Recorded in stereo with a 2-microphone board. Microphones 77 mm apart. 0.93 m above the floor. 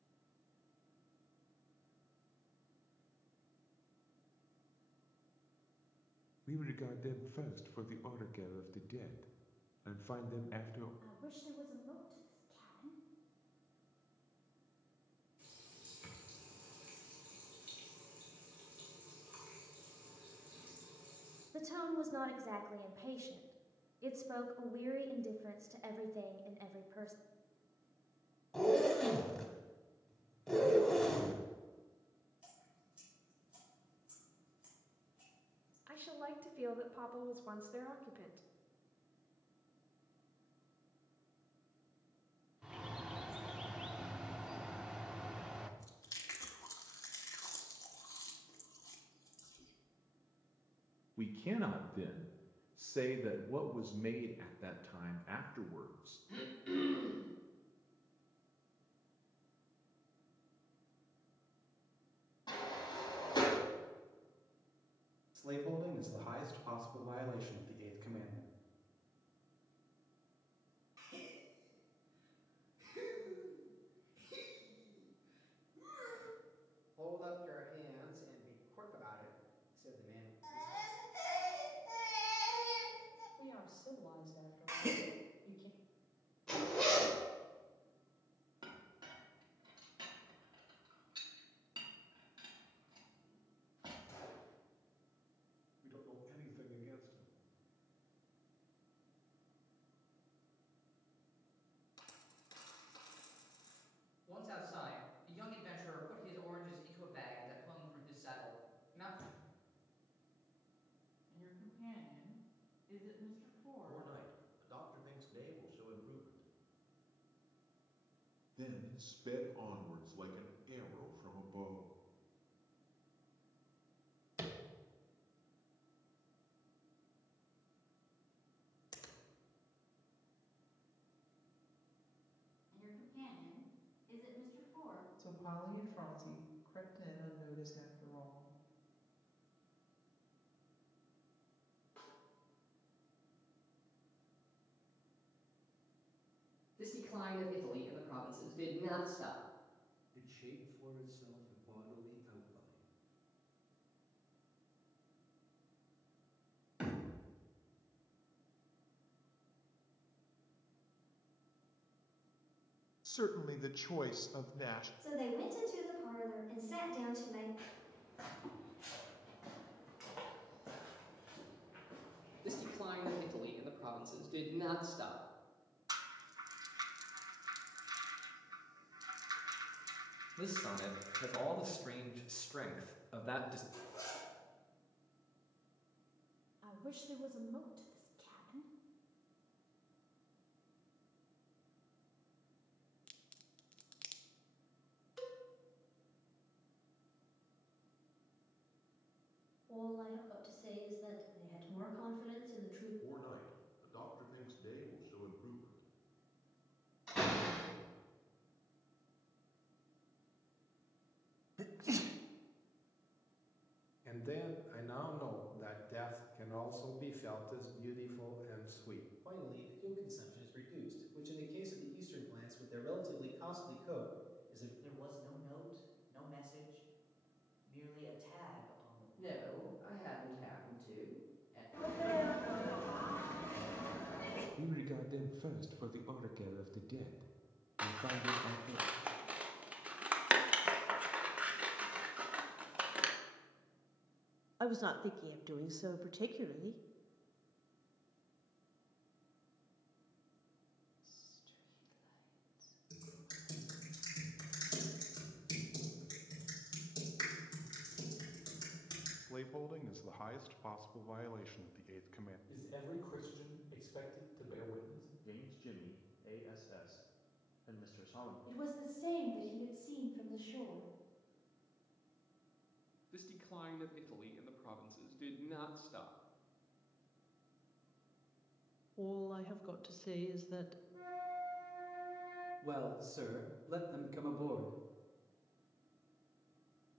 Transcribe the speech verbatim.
We regard them first for the oracle of the dead, and find them after. I wish there was a motive, Karen. The tone was not exactly impatient. It spoke a weary indifference to everything and every person. I shall like to feel that Papa was once their occupant. We cannot, then, say that what was made at that time afterwards Slaveholding is the highest possible violation of the Eighth Commandment. Hold up your hands and be quick about it, said the man. We are civilized after all. You can't. We don't know anything against him. Once outside, the young adventurer put his oranges into a bag that hung from his saddle. Now, and your companion, is it Mister Ford? Poor Knight. The doctor thinks Dave will show improvement. Then sped onwards like an arrow from a bow. And your companion, is it Mister Ford? So Polly and Phronsie crept in unnoticed after all. This decline of Italy and the provinces did not stop. It shaped for itself a bodily outline. Certainly the choice of Nash. So they went into the parlor and sat down to make... This decline of Italy and the provinces did not stop. This sonnet has all the strange strength of that dis- I wish there was a moat to this cabin. All I have got to say is that they had more confidence in the truth. Poor Knight. The doctor thinks Dave will show improvement. And then I now know that death can also be felt as beautiful and sweet. Finally, fuel consumption is reduced, which in the case of the eastern plants with their relatively costly coke is a... There was no note, no message, merely a tag upon the... No, I hadn't happened to. We regard them first for the oracle of the dead, and find them after... I was not thinking of doing so particularly. Slaveholding is the highest possible violation of the Eighth Commandment. Is every Christian expected to bear witness? James Jimmy, A S S, and Mister Solomon. It was the same that he had seen from the shore. This decline of Italy and the provinces did not stop. All I have got to say is that... Well, sir, let them come aboard.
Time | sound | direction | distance
6.5 | a man speaking | 30° left (ahead or behind) | 0.6 m
11.0 | a woman speaking | 5° left (ahead or behind) | 1.4 m
15.4 | a running tap | 20° right (ahead or behind) | 3 m
21.5 | a woman speaking | 40° right (ahead or behind) | 0.9 m
28.5 | a zipper | 5° left (ahead or behind) | 1.4 m
32.4 | dripping | 15° right (ahead or behind) | 4.5 m
35.9 | a woman speaking | 25° right (ahead or behind) | 1.0 m
42.6 | a bird | 10° right (ahead or behind) | 0.7 m
45.8 | chewing | 45° left (ahead or behind) | 1.0 m
51.2 | a man speaking | 30° right (ahead or behind) | 0.5 m
56.3 | throat clearing | 10° left (ahead or behind) | 2 m
62.5 | a sliding door | 75° left (ahead or behind) | 2.5 m
65.3 | a man speaking | 70° right (ahead or behind) | 1.6 m
71.0 | a gasp | 50° right (ahead or behind) | 2 m
77.0 | a man speaking | 35° right (ahead or behind) | 1.8 m
80.4 | a baby crying | 35° left (ahead or behind) | 1.7 m
83.4 | a woman speaking | 85° left | 2.5 m
84.7 | a gasp | 35° right (ahead or behind) | 1.1 m
86.5 | a zipper | 10° left (ahead or behind) | 3 m
88.6 | a clink | 70° right (ahead or behind) | 1.6 m
94.1 | a gunshot | 40° left (ahead or behind) | 1.8 m
95.8 | a man speaking | 35° right (ahead or behind) | 1.9 m
102.0 | a dropped coin | 65° left (ahead or behind) | 1.8 m
104.3 | a man speaking | 5° left (ahead or behind) | 4 m
109.2 | a thud | 20° right (ahead or behind) | 4.5 m
111.3 | a woman speaking | 10° right (ahead or behind) | 2.0 m
113.9 | a man speaking | 60° right (ahead or behind) | 2.5 m
118.6 | a man speaking | 75° right (ahead or behind) | 1.1 m
124.4 | tapping | 40° right (ahead or behind) | 1.1 m
128.9 | a finger snap | 60° left (ahead or behind) | 1.0 m
132.7 | a woman speaking | 30° left (ahead or behind) | 4 m
135.2 | a woman speaking | 65° left (ahead or behind) | 1.7 m
142.0 | a snare drum | 20° left (ahead or behind) | 3 m
146.8 | a man speaking | 15° right (ahead or behind) | 4.5 m
150.1 | a man speaking | 45° right (ahead or behind) | 2.5 m
156.8 | a thud | 10° right (ahead or behind) | 3 m
163.1 | a man speaking | 60° left (ahead or behind) | 0.5 m
165.0 | a woman speaking | 5° left (ahead or behind) | 4 m
167.6 | footsteps | 15° left (ahead or behind) | 4.5 m
172.4 | a man speaking | 80° right | 1.7 m
175.9 | a rattle | 55° right (ahead or behind) | 0.6 m
180.4 | a man speaking | 10° left (ahead or behind) | 1.2 m
183.7 | a zipper | 45° left (ahead or behind) | 3 m
186.6 | a woman speaking | 75° right (ahead or behind) | 1.2 m
193.1 | a crack | 15° left (ahead or behind) | 0.6 m
195.2 | a cowbell | centre (ahead or behind) | 1.5 m
199.7 | a woman speaking | 10° left (ahead or behind) | 4.5 m
203.0 | a man speaking | 70° left (ahead or behind) | 2 m
207.1 | a door slam | 5° left (ahead or behind) | 4.5 m
211.6 | a sneeze | 45° right (ahead or behind) | 0.8 m
214.1 | a man speaking | 30° left (ahead or behind) | 1.0 m
219.2 | a man speaking | 45° right (ahead or behind) | 3.5 m
224.8 | a man speaking | 10° right (ahead or behind) | 3.5 m
229.2 | a woman speaking | 20° left (ahead or behind) | 2.5 m
231.7 | a sneeze | 30° left (ahead or behind) | 1.1 m
234.6 | a man speaking | 70° right (ahead or behind) | 0.9 m
237.8 | scissors | 15° right (ahead or behind) | 0.6 m
244.6 | a woman speaking | 55° right (ahead or behind) | 0.5 m
251.0 | whispering | 75° left (ahead or behind) | 1.0 m
252.9 | typing on a keyboard | 70° left (ahead or behind) | 2 m
259.2 | a man speaking | 15° left (ahead or behind) | 0.6 m
262.5 | a man speaking | 80° left | 3 m
265.2 | a man speaking | 65° left (ahead or behind) | 0.8 m
268.5 | a woman speaking | 70° left (ahead or behind) | 2.5 m
273.1 | a man speaking | 20° left (ahead or behind) | 1.0 m
279.0 | a woman speaking | 10° left (ahead or behind) | 0.7 m
280.9 | a flute | 80° right | 1.5 m
282.6 | a man speaking | 45° right (ahead or behind) | 1.5 m